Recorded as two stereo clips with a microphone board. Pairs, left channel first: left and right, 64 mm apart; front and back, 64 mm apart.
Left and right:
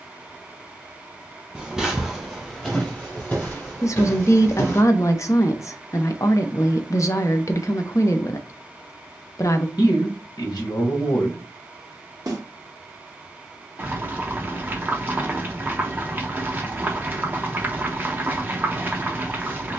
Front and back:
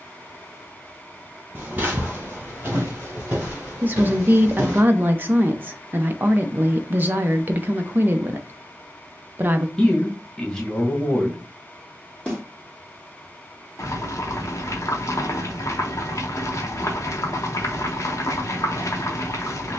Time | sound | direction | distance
1.6 | footsteps | 155° right | 1.5 m
3.8 | a woman speaking | 125° left | 0.6 m
9.8 | a man speaking | 80° left | 1.3 m
12.3 | a snare drum | 75° right | 2.5 m
13.8 | boiling | 30° right | 0.9 m